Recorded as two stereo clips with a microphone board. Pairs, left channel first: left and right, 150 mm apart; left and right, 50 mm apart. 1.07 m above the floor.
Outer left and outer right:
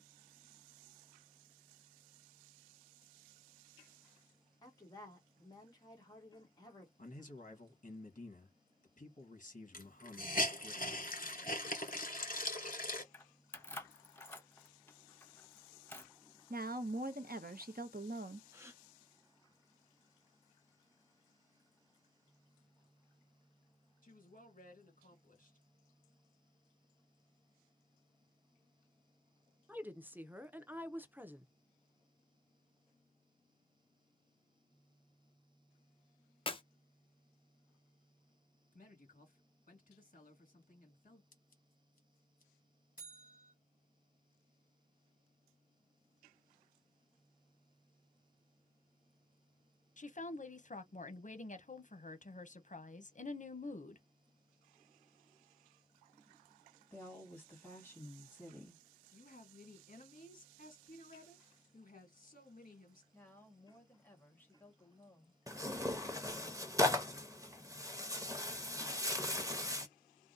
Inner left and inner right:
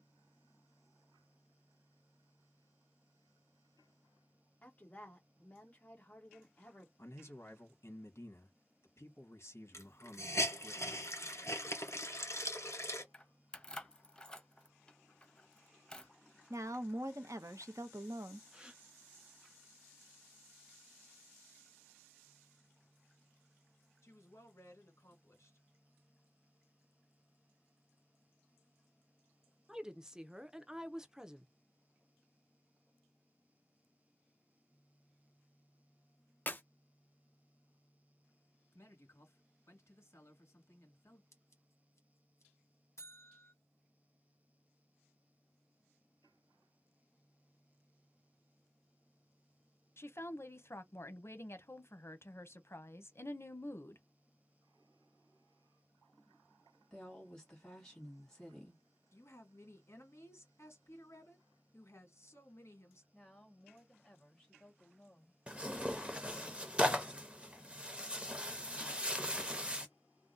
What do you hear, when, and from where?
4.6 s a woman speaking: 25° left (ahead or behind), 1.3 m
7.0 s a man speaking: 55° left (ahead or behind), 1.4 m
9.7 s a hiss: 65° left (ahead or behind), 1.4 m
13.1 s keys jangling: 15° left (ahead or behind), 0.5 m
16.5 s a woman speaking: 75° right (ahead or behind), 0.6 m
18.5 s a gasp: 15° right (ahead or behind), 0.7 m
24.0 s a woman speaking: 60° left (ahead or behind), 1.9 m
29.7 s a woman speaking: 10° right (ahead or behind), 0.5 m
36.5 s a clap: 35° left (ahead or behind), 0.5 m
38.7 s a man speaking: 60° left (ahead or behind), 2.0 m
41.3 s scissors: 60° left (ahead or behind), 1.4 m
43.0 s a buzzer: 60° left (ahead or behind), 1.5 m
50.0 s a woman speaking: 55° left (ahead or behind), 0.7 m
56.9 s a woman speaking: 15° left (ahead or behind), 1.8 m
59.1 s a woman speaking: 55° left (ahead or behind), 1.9 m
63.1 s a woman speaking: 15° left (ahead or behind), 1.5 m
65.5 s tearing paper: 20° right (ahead or behind), 0.6 m